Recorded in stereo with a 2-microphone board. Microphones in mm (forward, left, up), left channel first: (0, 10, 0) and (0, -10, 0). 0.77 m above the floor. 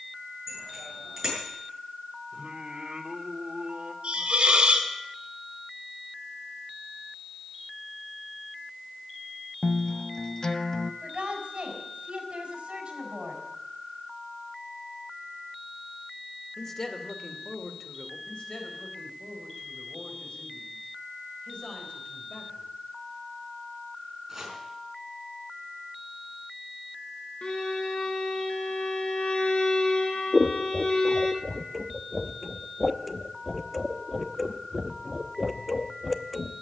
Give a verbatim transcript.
For God's sake, see if there's a surgeon aboard. Instead of looking forward to reward, instead of looking forward to reward his Indians, his eyes are turned backward.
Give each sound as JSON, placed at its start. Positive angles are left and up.
{"t": 0.5, "sound": "a bicycle bell", "side_deg": -20, "distance_m": 7.5}
{"t": 2.3, "sound": "singing", "side_deg": -70, "distance_m": 2.0}
{"t": 4.0, "sound": "a hiss", "side_deg": -80, "distance_m": 2.5}
{"t": 9.6, "sound": "a guitar", "side_deg": 30, "distance_m": 0.8}
{"t": 11.0, "sound": "a woman speaking", "side_deg": -70, "distance_m": 4.5}
{"t": 16.6, "sound": "a man speaking", "side_deg": 30, "distance_m": 2.5}
{"t": 18.3, "sound": "a man speaking", "side_deg": 75, "distance_m": 4.5}
{"t": 24.3, "sound": "chopping", "side_deg": -15, "distance_m": 5.0}
{"t": 27.4, "sound": "a violin", "side_deg": 65, "distance_m": 1.6}
{"t": 30.3, "sound": "scissors", "side_deg": 5, "distance_m": 0.8}